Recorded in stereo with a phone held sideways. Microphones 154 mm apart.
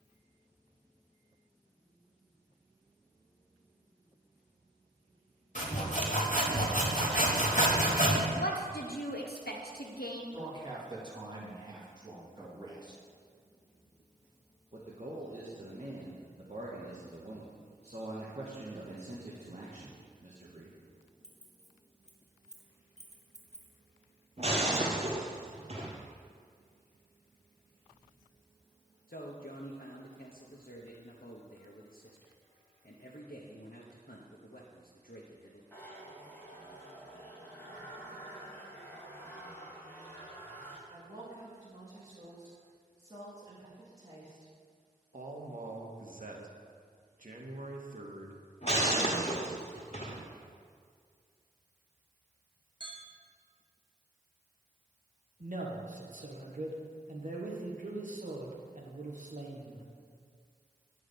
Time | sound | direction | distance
5.5 | sawing | 55° left (ahead or behind) | 1.6 m
8.3 | a woman speaking | 90° left | 1.2 m
10.3 | a man speaking | 30° right (ahead or behind) | 2 m
14.7 | a man speaking | 45° right (ahead or behind) | 1.2 m
21.2 | keys jangling | 50° left (ahead or behind) | 1.4 m
24.4 | breaking glass | 45° right (ahead or behind) | 2.5 m
29.1 | a man speaking | 70° left (ahead or behind) | 0.9 m
35.7 | a zipper | 10° left (ahead or behind) | 2 m
40.9 | a woman speaking | 25° right (ahead or behind) | 2 m
45.1 | a man speaking | 60° right (ahead or behind) | 1.3 m
48.6 | breaking glass | 45° left (ahead or behind) | 1.5 m
52.8 | a clink | 30° right (ahead or behind) | 1.1 m
55.4 | a man speaking | 55° right (ahead or behind) | 1.6 m